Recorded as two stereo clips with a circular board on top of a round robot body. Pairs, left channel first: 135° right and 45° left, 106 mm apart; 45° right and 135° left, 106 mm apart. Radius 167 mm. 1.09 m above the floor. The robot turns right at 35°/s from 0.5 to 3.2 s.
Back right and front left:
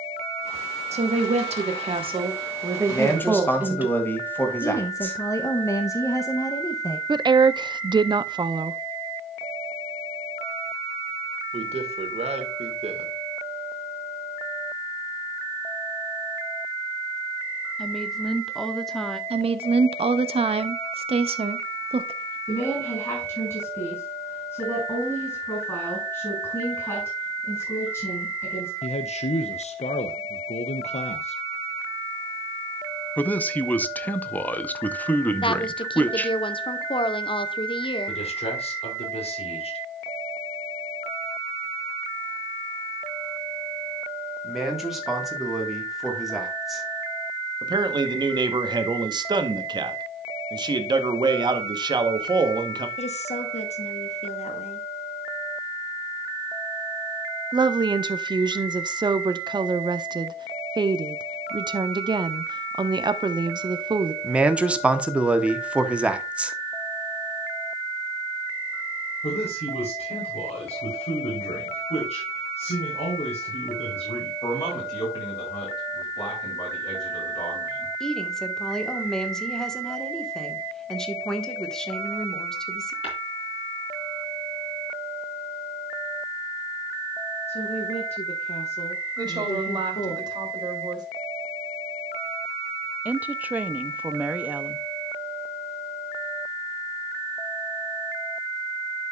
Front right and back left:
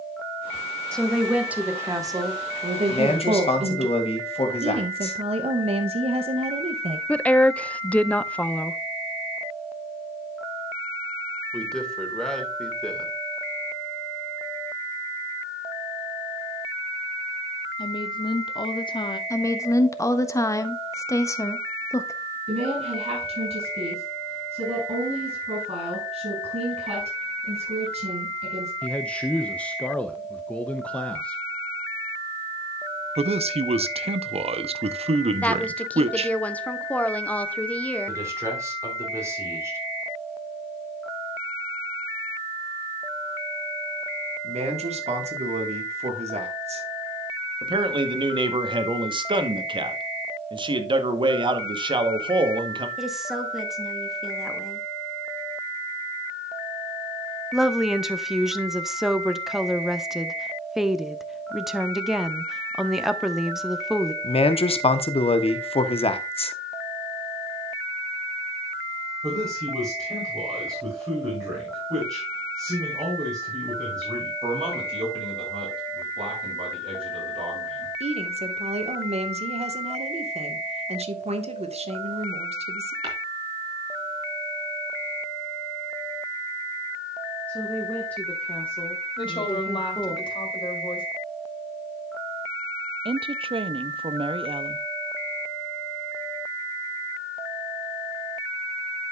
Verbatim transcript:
So they went to the castle where they Nan had both responsibility endured. for his Eating, said acts. Polly. Oh, Mamsie hasn't had anything. But Eric did not follow. We differed radically then. I made lint all the time. I made lint all the time. Stay, sir. Look. The man had half turned his face, so that only his profile showed clean cut and square chin against. He had shoes of scarlet with golden clasps. For this he was tantalized with food and That drink, was to keep which, the dear ones from quarreling all through the year. The distress of the besieged. Man's responsibility for his acts. Apparently the new neighbor had only stunned the cat, and she had dug her way out of the shallow hole and come. It is so good to know you feel that way. Lovely interfusions of sobered color rested, faded, returned again on the upper leaves of the foliage. Man's responsibility for his acts. For this he was tantalized with food and drink, which, seeming always to be within his reach. For a moment the opening of the hut was blackened by the exit of the dogman. Eating, said Polly. Oh, Mamsie hasn't had anything. And she pointed with shame and remorse to the sea. So they went to the castle. The children laughed at the top of their voice. Enter training for Mary Ellen.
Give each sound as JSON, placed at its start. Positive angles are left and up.
{"t": 0.9, "sound": "a woman speaking", "azimuth_deg": 40, "distance_m": 1.5}
{"t": 2.9, "sound": "a man speaking", "azimuth_deg": -75, "distance_m": 2.5}
{"t": 4.6, "sound": "a woman speaking", "azimuth_deg": 165, "distance_m": 0.7}
{"t": 7.1, "sound": "a woman speaking", "azimuth_deg": 30, "distance_m": 0.7}
{"t": 11.5, "sound": "a man speaking", "azimuth_deg": 40, "distance_m": 1.9}
{"t": 17.8, "sound": "a woman speaking", "azimuth_deg": -50, "distance_m": 0.8}
{"t": 19.3, "sound": "a woman speaking", "azimuth_deg": 20, "distance_m": 0.8}
{"t": 22.5, "sound": "a woman speaking", "azimuth_deg": 160, "distance_m": 6.0}
{"t": 28.8, "sound": "a man speaking", "azimuth_deg": -125, "distance_m": 0.6}
{"t": 33.2, "sound": "a man speaking", "azimuth_deg": 150, "distance_m": 0.8}
{"t": 35.4, "sound": "a woman speaking", "azimuth_deg": -120, "distance_m": 1.0}
{"t": 38.1, "sound": "a man speaking", "azimuth_deg": -160, "distance_m": 3.0}
{"t": 44.4, "sound": "a man speaking", "azimuth_deg": 135, "distance_m": 1.7}
{"t": 47.6, "sound": "a man speaking", "azimuth_deg": 95, "distance_m": 1.1}
{"t": 53.0, "sound": "a woman speaking", "azimuth_deg": -135, "distance_m": 1.2}
{"t": 57.5, "sound": "a woman speaking", "azimuth_deg": 50, "distance_m": 0.8}
{"t": 64.2, "sound": "a man speaking", "azimuth_deg": -30, "distance_m": 1.0}
{"t": 69.2, "sound": "a man speaking", "azimuth_deg": -165, "distance_m": 4.0}
{"t": 74.4, "sound": "a man speaking", "azimuth_deg": 175, "distance_m": 6.5}
{"t": 78.0, "sound": "a woman speaking", "azimuth_deg": 140, "distance_m": 1.5}
{"t": 83.0, "sound": "tapping", "azimuth_deg": -170, "distance_m": 4.0}
{"t": 87.5, "sound": "a woman speaking", "azimuth_deg": -120, "distance_m": 1.3}
{"t": 89.2, "sound": "a woman speaking", "azimuth_deg": -5, "distance_m": 3.0}
{"t": 93.0, "sound": "a woman speaking", "azimuth_deg": 120, "distance_m": 0.7}